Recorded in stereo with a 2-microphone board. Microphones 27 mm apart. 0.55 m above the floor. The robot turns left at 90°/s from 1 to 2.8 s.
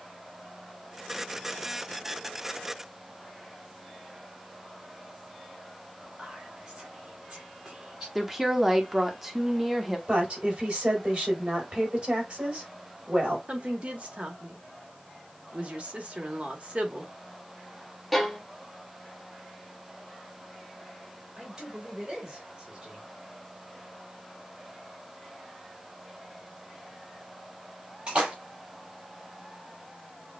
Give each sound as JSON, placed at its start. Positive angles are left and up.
{"t": 6.0, "sound": "whispering", "side_deg": -35, "distance_m": 2.5}
{"t": 8.2, "sound": "a woman speaking", "side_deg": -10, "distance_m": 1.0}
{"t": 10.1, "sound": "a woman speaking", "side_deg": -45, "distance_m": 3.0}
{"t": 13.5, "sound": "a woman speaking", "side_deg": -50, "distance_m": 1.3}
{"t": 18.1, "sound": "a violin", "side_deg": 0, "distance_m": 0.9}
{"t": 21.4, "sound": "a man speaking", "side_deg": -20, "distance_m": 2.5}
{"t": 28.1, "sound": "a splash", "side_deg": -40, "distance_m": 3.0}